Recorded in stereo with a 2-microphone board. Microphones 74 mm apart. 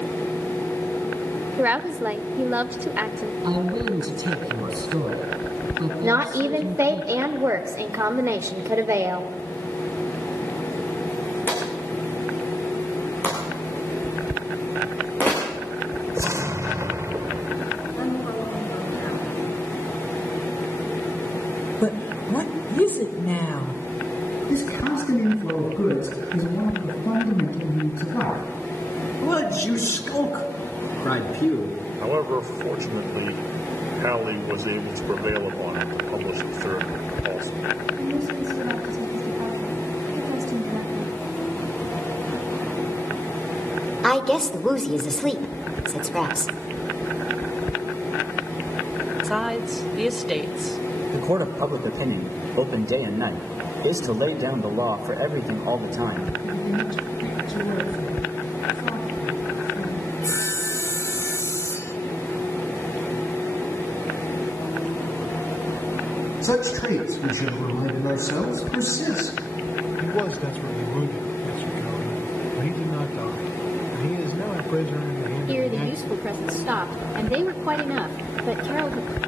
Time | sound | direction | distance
1.6 | a woman speaking | 25° right (ahead or behind) | 0.9 m
3.4 | a man speaking | 65° right (ahead or behind) | 5 m
6.0 | a woman speaking | 40° right (ahead or behind) | 1.0 m
11.5 | a drawer | 25° left (ahead or behind) | 8.5 m
16.2 | an explosion | 40° right (ahead or behind) | 1.2 m
18.0 | a woman speaking | 40° left (ahead or behind) | 4 m
21.8 | a woman speaking | 25° left (ahead or behind) | 1.3 m
24.5 | a man speaking | 30° left (ahead or behind) | 4.5 m
29.2 | a man speaking | 40° left (ahead or behind) | 3 m
32.0 | a man speaking | 45° right (ahead or behind) | 1.6 m
38.0 | a woman speaking | 45° right (ahead or behind) | 3.5 m
44.0 | a woman speaking | 5° left (ahead or behind) | 1.4 m
49.2 | a woman speaking | 5° right (ahead or behind) | 1.1 m
51.1 | a man speaking | 45° right (ahead or behind) | 1.6 m
56.4 | a woman speaking | 65° left (ahead or behind) | 5.5 m
60.2 | sawing | 40° left (ahead or behind) | 1.7 m
66.4 | a man speaking | 40° left (ahead or behind) | 3 m
70.0 | a man speaking | 25° left (ahead or behind) | 1.4 m
75.5 | a woman speaking | 20° right (ahead or behind) | 0.8 m